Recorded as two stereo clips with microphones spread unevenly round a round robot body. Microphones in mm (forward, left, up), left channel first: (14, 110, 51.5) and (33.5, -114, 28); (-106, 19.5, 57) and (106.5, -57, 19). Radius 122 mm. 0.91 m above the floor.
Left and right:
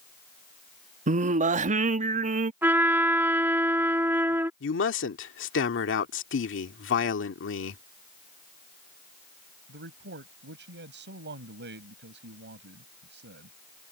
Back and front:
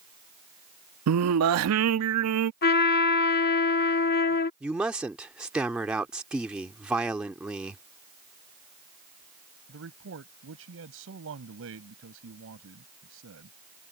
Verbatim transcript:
You mustn't, stammered out Stevie violently. The report, which he had so long delayed because he wanted, he said,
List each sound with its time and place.
1.1 s singing: 25° right
2.6 s a trumpet: 170° right
4.6 s a man speaking: 65° left
9.7 s a man speaking: 45° right